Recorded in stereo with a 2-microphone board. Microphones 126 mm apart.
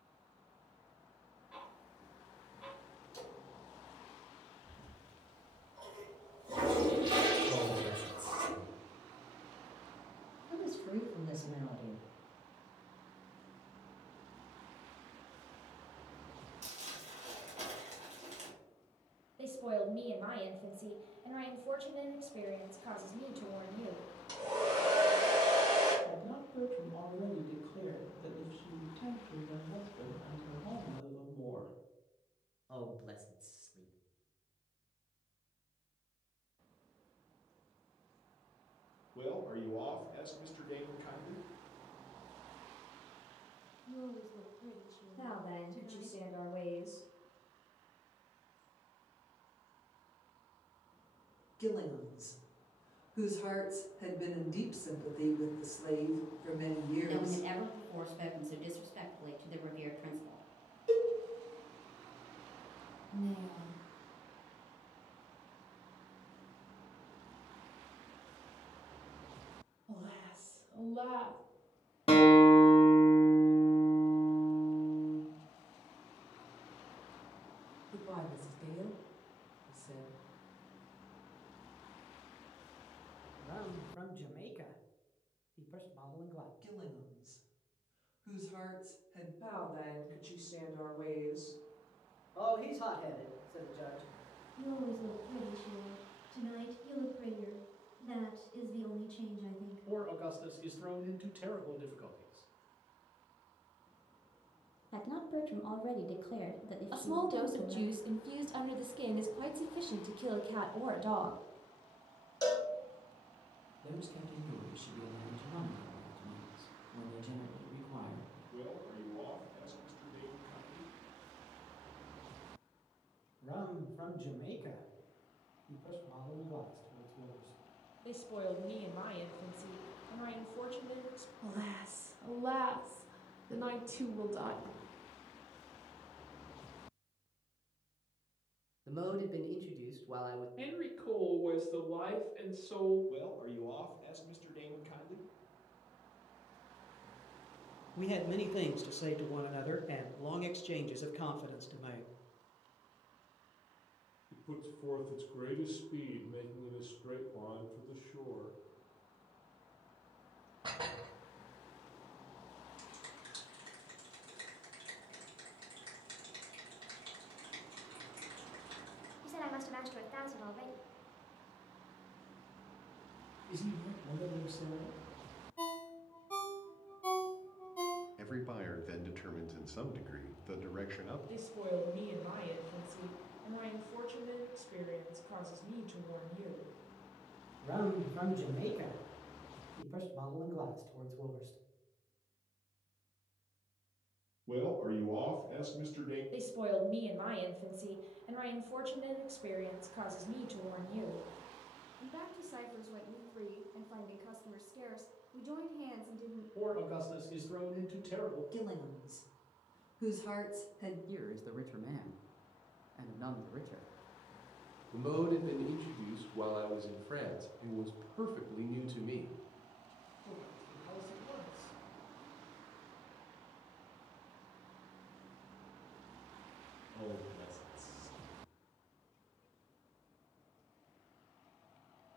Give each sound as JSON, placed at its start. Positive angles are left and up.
{"t": 1.5, "sound": "ticking", "side_deg": -5, "distance_m": 1.3}
{"t": 3.1, "sound": "a splash", "side_deg": 25, "distance_m": 1.8}
{"t": 4.6, "sound": "a toilet flushing", "side_deg": -35, "distance_m": 2.0}
{"t": 7.5, "sound": "a man speaking", "side_deg": -40, "distance_m": 1.0}
{"t": 10.5, "sound": "a woman speaking", "side_deg": -45, "distance_m": 1.4}
{"t": 16.6, "sound": "crumpling", "side_deg": -65, "distance_m": 1.7}
{"t": 19.4, "sound": "a woman speaking", "side_deg": -50, "distance_m": 0.8}
{"t": 24.3, "sound": "a hair dryer", "side_deg": -30, "distance_m": 2.0}
{"t": 26.1, "sound": "a woman speaking", "side_deg": 50, "distance_m": 1.5}
{"t": 32.7, "sound": "a man speaking", "side_deg": -5, "distance_m": 0.9}
{"t": 39.1, "sound": "a man speaking", "side_deg": 40, "distance_m": 1.1}
{"t": 43.9, "sound": "a woman speaking", "side_deg": 25, "distance_m": 0.7}
{"t": 45.2, "sound": "a woman speaking", "side_deg": 55, "distance_m": 0.6}
{"t": 51.6, "sound": "a woman speaking", "side_deg": 25, "distance_m": 1.9}
{"t": 57.0, "sound": "a woman speaking", "side_deg": -75, "distance_m": 0.9}
{"t": 60.9, "sound": "a cowbell", "side_deg": -75, "distance_m": 1.6}
{"t": 63.1, "sound": "a woman speaking", "side_deg": 75, "distance_m": 1.9}
{"t": 69.9, "sound": "a woman speaking", "side_deg": -50, "distance_m": 1.3}
{"t": 72.1, "sound": "a guitar", "side_deg": 50, "distance_m": 0.8}
{"t": 77.9, "sound": "a woman speaking", "side_deg": 0, "distance_m": 1.4}
{"t": 83.4, "sound": "a man speaking", "side_deg": 15, "distance_m": 0.6}
{"t": 86.6, "sound": "a woman speaking", "side_deg": -5, "distance_m": 2.0}
{"t": 89.4, "sound": "a woman speaking", "side_deg": 50, "distance_m": 1.3}
{"t": 92.3, "sound": "a man speaking", "side_deg": 45, "distance_m": 2.0}
{"t": 94.6, "sound": "a woman speaking", "side_deg": 10, "distance_m": 1.9}
{"t": 99.9, "sound": "a man speaking", "side_deg": -10, "distance_m": 1.1}
{"t": 104.9, "sound": "a woman speaking", "side_deg": 45, "distance_m": 0.5}
{"t": 106.9, "sound": "a woman speaking", "side_deg": -40, "distance_m": 0.6}
{"t": 112.4, "sound": "a cowbell", "side_deg": 30, "distance_m": 0.8}
{"t": 113.8, "sound": "a man speaking", "side_deg": -40, "distance_m": 1.1}
{"t": 118.5, "sound": "a man speaking", "side_deg": -45, "distance_m": 1.4}
{"t": 123.4, "sound": "a man speaking", "side_deg": 35, "distance_m": 1.6}
{"t": 128.1, "sound": "a woman speaking", "side_deg": 50, "distance_m": 0.6}
{"t": 131.4, "sound": "a woman speaking", "side_deg": -20, "distance_m": 0.7}
{"t": 134.6, "sound": "a thud", "side_deg": 45, "distance_m": 2.0}
{"t": 138.9, "sound": "a man speaking", "side_deg": -30, "distance_m": 0.6}
{"t": 140.6, "sound": "a woman speaking", "side_deg": 5, "distance_m": 1.6}
{"t": 143.1, "sound": "a man speaking", "side_deg": 55, "distance_m": 0.8}
{"t": 148.0, "sound": "a man speaking", "side_deg": 60, "distance_m": 0.5}
{"t": 154.3, "sound": "a man speaking", "side_deg": 35, "distance_m": 0.6}
{"t": 160.6, "sound": "dishes clattering", "side_deg": -40, "distance_m": 0.5}
{"t": 162.8, "sound": "a finger snap", "side_deg": -40, "distance_m": 2.0}
{"t": 169.2, "sound": "a woman speaking", "side_deg": 0, "distance_m": 0.8}
{"t": 173.5, "sound": "a man speaking", "side_deg": -45, "distance_m": 2.0}
{"t": 175.6, "sound": "a ringtone", "side_deg": 15, "distance_m": 0.6}
{"t": 178.2, "sound": "a man speaking", "side_deg": 5, "distance_m": 0.6}
{"t": 181.3, "sound": "a woman speaking", "side_deg": -70, "distance_m": 1.0}
{"t": 187.6, "sound": "a man speaking", "side_deg": -25, "distance_m": 1.2}
{"t": 194.5, "sound": "a man speaking", "side_deg": -65, "distance_m": 1.0}
{"t": 196.3, "sound": "a woman speaking", "side_deg": -55, "distance_m": 0.8}
{"t": 202.0, "sound": "a woman speaking", "side_deg": -30, "distance_m": 0.5}
{"t": 206.6, "sound": "a man speaking", "side_deg": 5, "distance_m": 1.7}
{"t": 208.5, "sound": "a woman speaking", "side_deg": 30, "distance_m": 1.5}
{"t": 211.1, "sound": "a man speaking", "side_deg": -30, "distance_m": 0.5}
{"t": 214.9, "sound": "a man speaking", "side_deg": -35, "distance_m": 0.8}
{"t": 220.2, "sound": "a man speaking", "side_deg": 75, "distance_m": 1.2}
{"t": 226.9, "sound": "a man speaking", "side_deg": -80, "distance_m": 1.9}